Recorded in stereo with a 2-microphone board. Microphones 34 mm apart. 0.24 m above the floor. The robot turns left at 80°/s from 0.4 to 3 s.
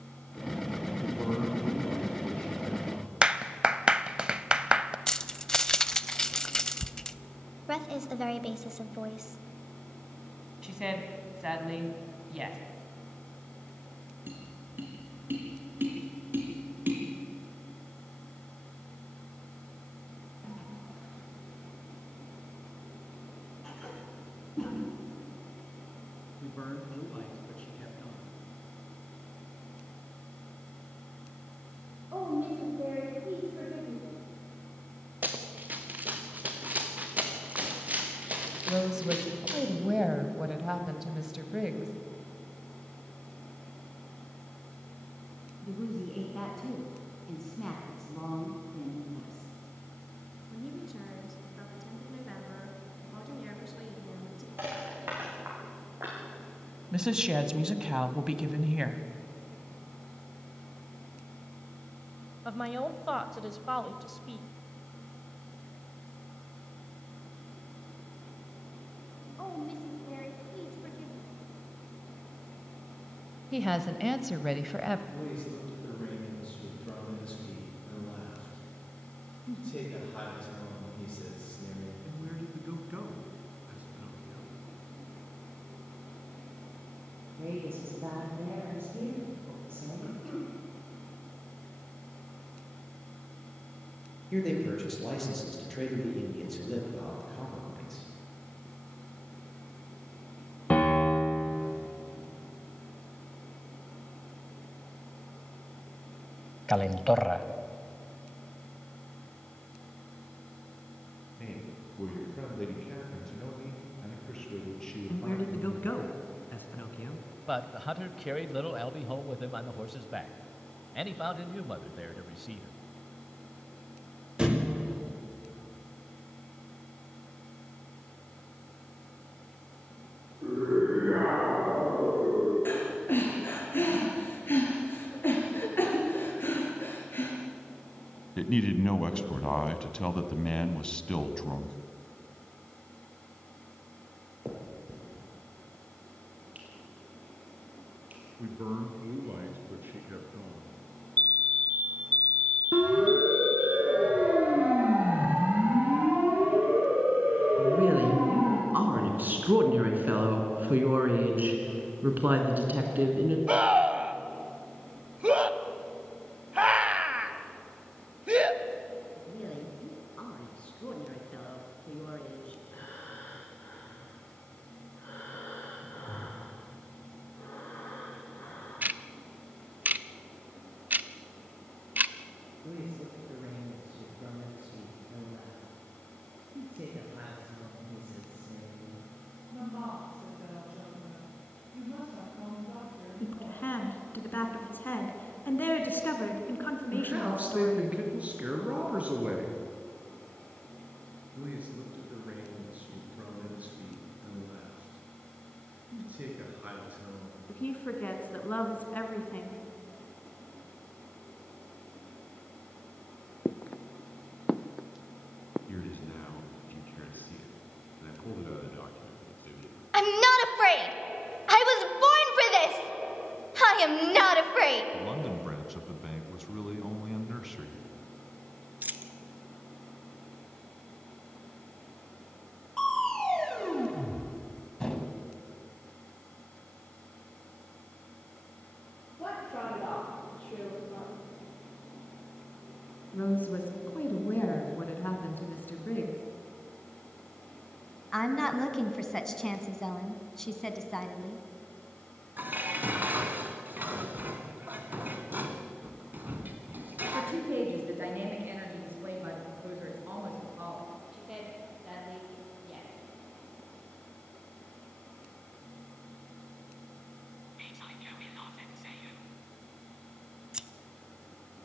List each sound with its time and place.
1.0 s a man speaking: 145° left, 9.5 m; by 3.2 s 15° right, 9.5 m
3.2 s a clap: 25° right (ahead or behind), 0.8 m
5.1 s keys jangling: 20° left (ahead or behind), 0.6 m
7.7 s a woman speaking: 15° right (ahead or behind), 0.9 m
10.6 s a woman speaking: 20° right (ahead or behind), 2 m
14.3 s tapping: 65° right (ahead or behind), 3.5 m
20.4 s a toilet flushing: 15° left (ahead or behind), 9.5 m
26.4 s a man speaking: 35° left (ahead or behind), 3.5 m
32.1 s a woman speaking: 55° right (ahead or behind), 7.5 m
35.2 s running footsteps: 60° right (ahead or behind), 2.5 m; by 39.6 s 40° right (ahead or behind), 4.5 m
38.7 s a woman speaking: 15° right (ahead or behind), 1.6 m
45.6 s a woman speaking: 15° left (ahead or behind), 2.5 m
50.5 s a woman speaking: centre (ahead or behind), 4 m
54.6 s crushing: 65° right (ahead or behind), 7.5 m
56.9 s a woman speaking: 15° right (ahead or behind), 1.5 m
62.5 s a woman speaking: 5° right (ahead or behind), 0.9 m
69.4 s a woman speaking: 20° left (ahead or behind), 2.5 m
73.5 s a woman speaking: centre (ahead or behind), 0.9 m
75.1 s a man speaking: 35° left (ahead or behind), 9.5 m
82.0 s a man speaking: 45° right (ahead or behind), 3 m
87.4 s a woman speaking: 75° right (ahead or behind), 9 m
90.0 s throat clearing: 10° left (ahead or behind), 3.5 m
94.3 s a man speaking: 10° left (ahead or behind), 7 m
100.7 s a piano: 35° left (ahead or behind), 3 m
106.7 s a man speaking: 10° left (ahead or behind), 0.9 m
111.4 s a man speaking: 10° left (ahead or behind), 5.5 m
115.1 s a man speaking: 60° left (ahead or behind), 2.5 m
117.5 s a man speaking: centre (ahead or behind), 0.9 m
124.4 s a thud: 20° right (ahead or behind), 7.5 m
130.4 s a scream: 65° right (ahead or behind), 8.5 m
132.7 s breathing: 65° left (ahead or behind), 4 m
138.4 s a man speaking: 25° left (ahead or behind), 1.4 m
144.4 s a finger snap: 40° right (ahead or behind), 4.5 m
148.4 s a man speaking: 70° right (ahead or behind), 3 m
151.2 s a fire alarm: 50° left (ahead or behind), 3.5 m
152.7 s a siren: 20° right (ahead or behind), 3 m; by 158.6 s 70° right (ahead or behind), 7.5 m
157.6 s a woman speaking: 50° right (ahead or behind), 3.5 m
163.5 s a scream: 30° right (ahead or behind), 1.1 m
169.2 s a woman speaking: 30° left (ahead or behind), 3.5 m
172.7 s breathing: 85° left, 5.5 m
178.8 s ticking: 50° right (ahead or behind), 0.5 m
182.6 s a man speaking: 55° right (ahead or behind), 4 m
189.5 s a woman speaking: 40° right (ahead or behind), 6 m
193.2 s a woman speaking: 65° left (ahead or behind), 3 m
196.9 s a man speaking: 40° right (ahead or behind), 4.5 m
201.3 s a man speaking: 45° right (ahead or behind), 4.5 m
207.5 s a woman speaking: 45° left (ahead or behind), 3 m
213.4 s footsteps: 50° left (ahead or behind), 0.9 m; by 215.6 s 40° right (ahead or behind), 0.9 m
215.7 s a man speaking: 55° left (ahead or behind), 3 m
219.9 s a shout: 5° left (ahead or behind), 1.1 m
224.9 s a man speaking: centre (ahead or behind), 2.0 m
228.8 s a dropped coin: 55° right (ahead or behind), 0.9 m
232.8 s crushing: 20° left (ahead or behind), 1.8 m
239.2 s a woman speaking: 35° left (ahead or behind), 7.5 m
243.1 s a woman speaking: 60° left (ahead or behind), 3 m
248.1 s a woman speaking: 15° left (ahead or behind), 2 m
252.4 s dishes clattering: 55° right (ahead or behind), 1.8 m
257.1 s a woman speaking: 60° right (ahead or behind), 4.5 m
261.1 s a woman speaking: 15° right (ahead or behind), 7 m
267.6 s whispering: centre (ahead or behind), 2 m
270.5 s scissors: 15° right (ahead or behind), 0.6 m